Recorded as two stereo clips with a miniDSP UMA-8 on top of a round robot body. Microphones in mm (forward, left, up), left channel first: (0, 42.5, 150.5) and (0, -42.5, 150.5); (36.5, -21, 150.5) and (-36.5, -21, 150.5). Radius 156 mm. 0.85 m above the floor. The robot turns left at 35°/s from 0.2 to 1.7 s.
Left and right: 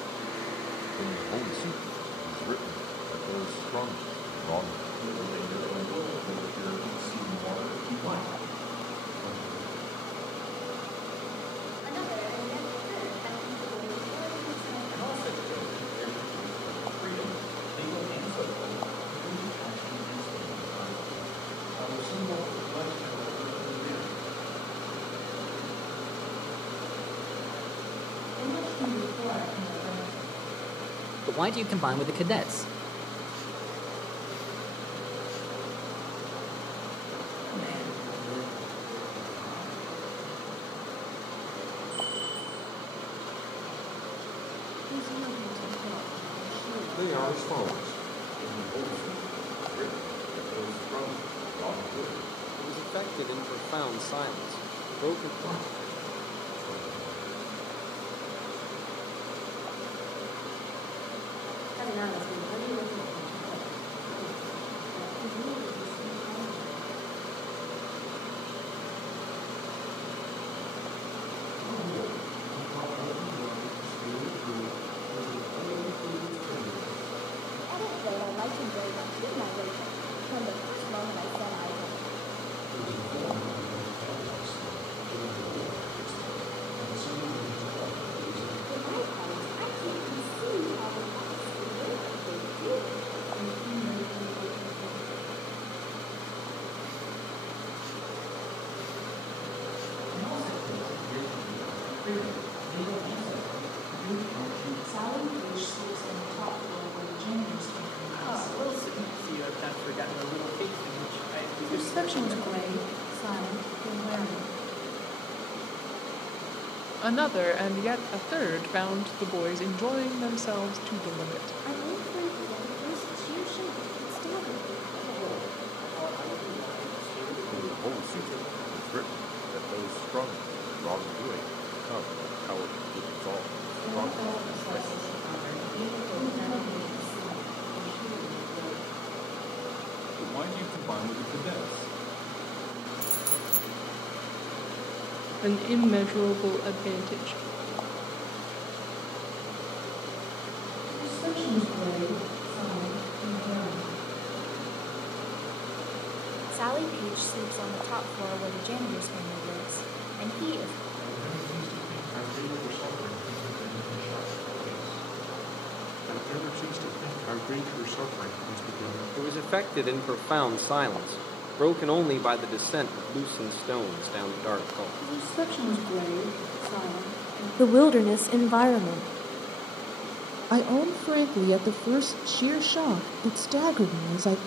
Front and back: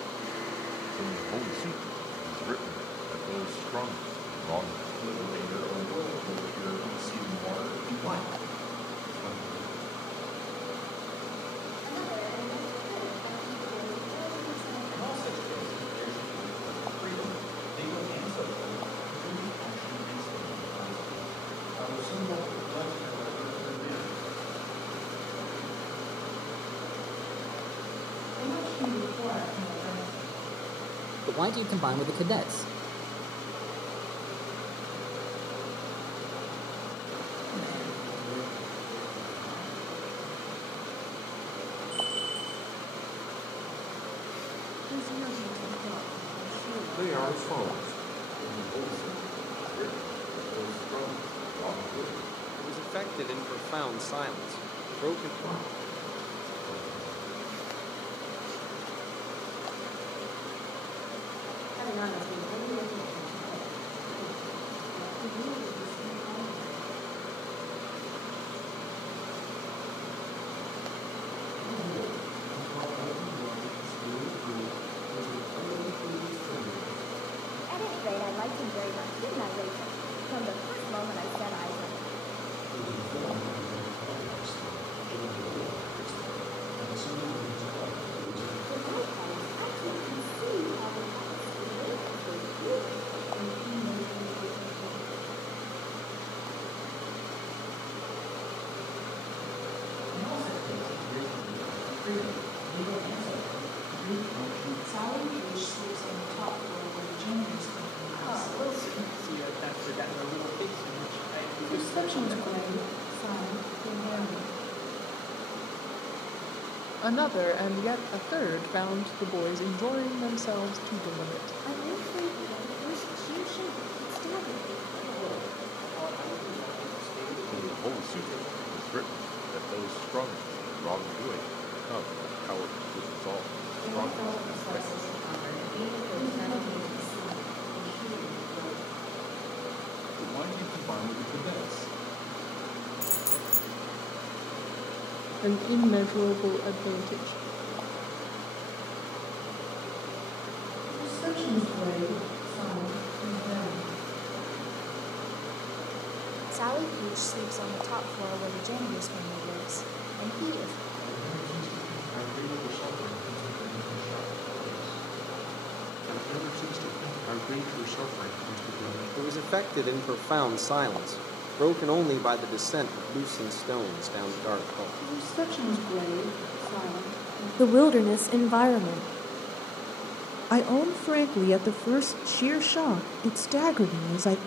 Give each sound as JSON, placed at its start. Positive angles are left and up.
{"t": 1.0, "sound": "a man speaking", "azimuth_deg": 125, "distance_m": 0.9}
{"t": 4.9, "sound": "a man speaking", "azimuth_deg": -85, "distance_m": 4.0}
{"t": 8.0, "sound": "a man speaking", "azimuth_deg": -85, "distance_m": 2.0}
{"t": 11.8, "sound": "a woman speaking", "azimuth_deg": -15, "distance_m": 3.5}
{"t": 14.9, "sound": "a man speaking", "azimuth_deg": 20, "distance_m": 4.5}
{"t": 21.8, "sound": "a man speaking", "azimuth_deg": -60, "distance_m": 6.0}
{"t": 28.4, "sound": "a woman speaking", "azimuth_deg": -85, "distance_m": 5.0}
{"t": 31.3, "sound": "a man speaking", "azimuth_deg": -170, "distance_m": 0.7}
{"t": 37.5, "sound": "a man speaking", "azimuth_deg": -20, "distance_m": 6.5}
{"t": 41.9, "sound": "a bell", "azimuth_deg": -85, "distance_m": 4.0}
{"t": 44.9, "sound": "a woman speaking", "azimuth_deg": -125, "distance_m": 0.9}
{"t": 46.9, "sound": "a man speaking", "azimuth_deg": 50, "distance_m": 1.4}
{"t": 48.4, "sound": "a man speaking", "azimuth_deg": -25, "distance_m": 4.0}
{"t": 52.6, "sound": "a man speaking", "azimuth_deg": 85, "distance_m": 0.8}
{"t": 55.4, "sound": "a man speaking", "azimuth_deg": -30, "distance_m": 3.5}
{"t": 61.8, "sound": "a woman speaking", "azimuth_deg": 25, "distance_m": 3.0}
{"t": 65.2, "sound": "a woman speaking", "azimuth_deg": -90, "distance_m": 9.0}
{"t": 71.5, "sound": "a man speaking", "azimuth_deg": -135, "distance_m": 3.5}
{"t": 77.7, "sound": "a woman speaking", "azimuth_deg": -65, "distance_m": 1.3}
{"t": 82.7, "sound": "a man speaking", "azimuth_deg": -90, "distance_m": 9.0}
{"t": 88.7, "sound": "a woman speaking", "azimuth_deg": -145, "distance_m": 3.0}
{"t": 93.3, "sound": "a woman speaking", "azimuth_deg": -15, "distance_m": 6.0}
{"t": 100.1, "sound": "a man speaking", "azimuth_deg": -130, "distance_m": 4.5}
{"t": 104.8, "sound": "a woman speaking", "azimuth_deg": -95, "distance_m": 9.5}
{"t": 108.1, "sound": "a man speaking", "azimuth_deg": 25, "distance_m": 2.5}
{"t": 111.6, "sound": "a woman speaking", "azimuth_deg": 0, "distance_m": 2.5}
{"t": 117.0, "sound": "a woman speaking", "azimuth_deg": 5, "distance_m": 0.9}
{"t": 121.7, "sound": "a woman speaking", "azimuth_deg": 35, "distance_m": 2.5}
{"t": 124.9, "sound": "a man speaking", "azimuth_deg": 15, "distance_m": 4.0}
{"t": 127.5, "sound": "a man speaking", "azimuth_deg": -65, "distance_m": 0.8}
{"t": 133.8, "sound": "a woman speaking", "azimuth_deg": -125, "distance_m": 4.0}
{"t": 136.2, "sound": "a woman speaking", "azimuth_deg": -85, "distance_m": 9.5}
{"t": 140.2, "sound": "a man speaking", "azimuth_deg": 20, "distance_m": 1.7}
{"t": 143.0, "sound": "keys jangling", "azimuth_deg": -50, "distance_m": 0.7}
{"t": 145.4, "sound": "a woman speaking", "azimuth_deg": -5, "distance_m": 1.3}
{"t": 150.9, "sound": "a woman speaking", "azimuth_deg": -95, "distance_m": 5.5}
{"t": 156.5, "sound": "a woman speaking", "azimuth_deg": -155, "distance_m": 1.3}
{"t": 161.0, "sound": "a man speaking", "azimuth_deg": -20, "distance_m": 6.5}
{"t": 166.1, "sound": "a man speaking", "azimuth_deg": 35, "distance_m": 1.6}
{"t": 169.2, "sound": "a man speaking", "azimuth_deg": -160, "distance_m": 0.8}
{"t": 175.0, "sound": "a woman speaking", "azimuth_deg": 25, "distance_m": 2.5}
{"t": 177.6, "sound": "a woman speaking", "azimuth_deg": 40, "distance_m": 0.7}
{"t": 180.5, "sound": "a woman speaking", "azimuth_deg": -55, "distance_m": 0.6}